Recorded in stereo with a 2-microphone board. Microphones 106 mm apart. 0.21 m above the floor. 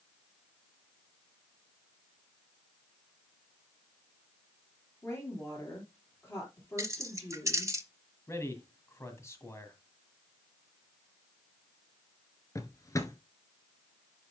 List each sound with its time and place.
5.0 s a woman speaking: 25° left (ahead or behind), 4.5 m
6.8 s keys jangling: 30° right (ahead or behind), 0.9 m
8.3 s a man speaking: 25° left (ahead or behind), 1.8 m
12.6 s a drawer: 30° left (ahead or behind), 1.0 m